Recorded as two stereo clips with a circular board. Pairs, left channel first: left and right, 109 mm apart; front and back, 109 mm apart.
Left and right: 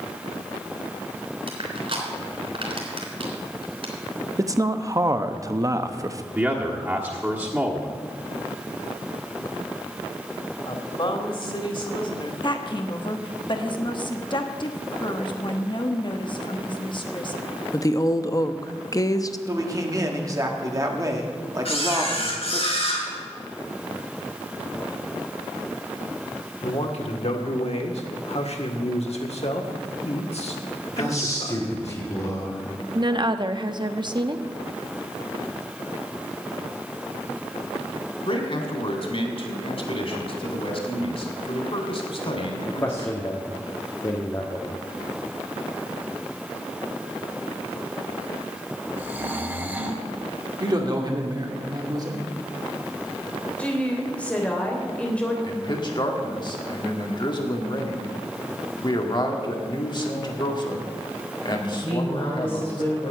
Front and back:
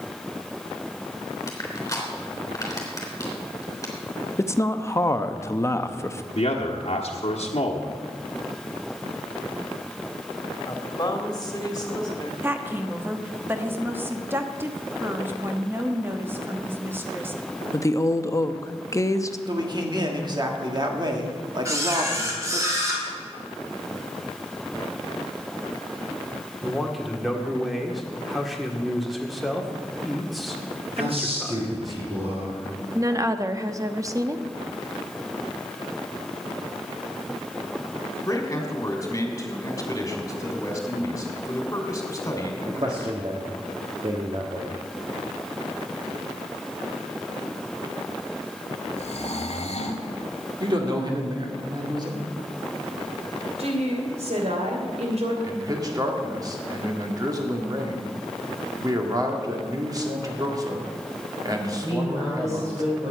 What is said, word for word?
It's not hard to laugh if the other asks for a small one. Cat came over, but his most seductive purrs won no notice from his mistress. But the old oak gazed. So we came in exactly that way, like a robin. You want to know her ways, how she amuses herself, eats, exercises. None other has ever seen it? Drake afterwards made two expeditions to the West Indies for the purpose of studying and questing them in that way. You don't know him in there, mademoiselle? Do you, said I, enjoy it? Pitch darkness and in a drizzling rain, we arrived at New Santa Rosa and swung our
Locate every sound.
1.5 s crushing: 60° right, 3.5 m
4.4 s a man speaking: 50° right, 0.7 m
6.3 s a man speaking: 20° right, 1.3 m
10.7 s a woman speaking: 55° left, 2 m
12.4 s a woman speaking: 115° left, 1.2 m
17.7 s a woman speaking: 50° left, 0.7 m
19.5 s a man speaking: 140° right, 1.8 m
21.6 s a camera shutter: 120° left, 2.5 m
26.6 s a man speaking: 90° left, 1.7 m
31.0 s a man speaking: 155° left, 7 m
33.0 s a woman speaking: 125° right, 0.8 m
38.2 s a man speaking: 60° left, 2.5 m
42.7 s a man speaking: 150° left, 1.3 m
49.0 s snoring: 15° right, 1.2 m
50.6 s a man speaking: 135° right, 2.5 m
53.6 s a woman speaking: 170° left, 3 m
55.4 s a man speaking: 130° left, 2 m
61.8 s a woman speaking: 125° left, 5 m